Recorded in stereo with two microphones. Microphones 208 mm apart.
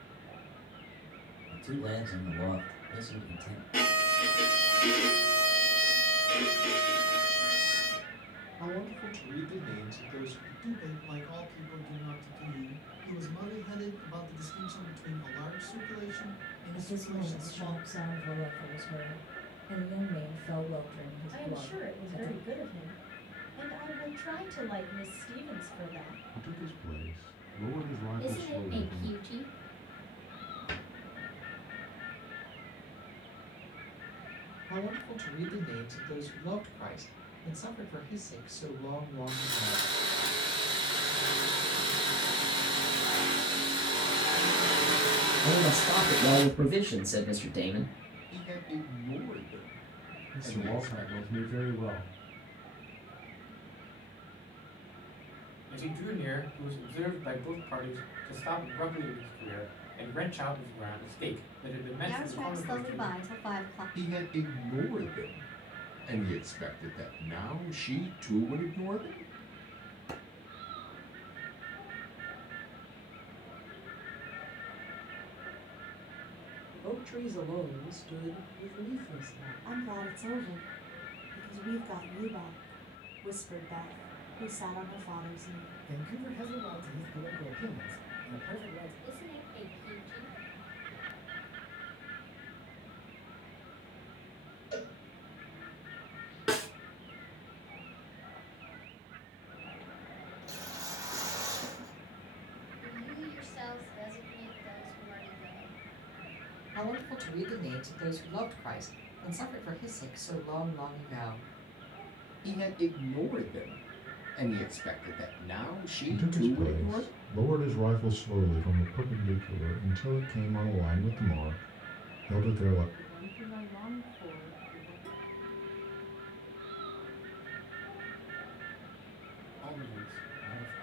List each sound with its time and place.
1.5 s a man speaking: 20° left (ahead or behind), 2.5 m
3.7 s a violin: 40° left (ahead or behind), 1.0 m
8.6 s a man speaking: 15° right (ahead or behind), 2 m
10.6 s a man speaking: centre (ahead or behind), 1.9 m
16.7 s a woman speaking: 45° left (ahead or behind), 2 m
21.3 s a woman speaking: 20° right (ahead or behind), 1.5 m
26.3 s a man speaking: 5° left (ahead or behind), 1.0 m
28.2 s a woman speaking: 35° left (ahead or behind), 1.7 m
30.7 s a cupboard door: 15° left (ahead or behind), 2 m
34.7 s a man speaking: 35° left (ahead or behind), 2 m
39.3 s sawing: 25° right (ahead or behind), 0.9 m
45.4 s a man speaking: 10° right (ahead or behind), 2.0 m
48.3 s a man speaking: 25° left (ahead or behind), 1.1 m
50.3 s a man speaking: 5° left (ahead or behind), 1.3 m
55.7 s a man speaking: 10° left (ahead or behind), 1.7 m
62.0 s a woman speaking: 5° left (ahead or behind), 1.1 m
64.0 s a man speaking: 5° right (ahead or behind), 1.7 m
70.1 s a clap: 20° right (ahead or behind), 1.3 m
76.7 s a woman speaking: 5° right (ahead or behind), 1.2 m
79.7 s a woman speaking: 30° right (ahead or behind), 1.0 m
85.9 s a man speaking: 10° right (ahead or behind), 2 m
89.0 s a woman speaking: 10° right (ahead or behind), 1.2 m
94.7 s a cowbell: 20° left (ahead or behind), 2.0 m
96.5 s a snare drum: centre (ahead or behind), 0.9 m
100.4 s a whoosh: 15° right (ahead or behind), 0.5 m
102.8 s a woman speaking: centre (ahead or behind), 1.3 m
106.8 s a man speaking: 15° left (ahead or behind), 1.5 m
112.4 s a man speaking: 25° left (ahead or behind), 1.2 m
116.1 s a man speaking: 20° right (ahead or behind), 1.4 m
123.0 s a woman speaking: 15° left (ahead or behind), 1.1 m
125.0 s a clink: 35° left (ahead or behind), 1.8 m
129.6 s a man speaking: 5° right (ahead or behind), 1.0 m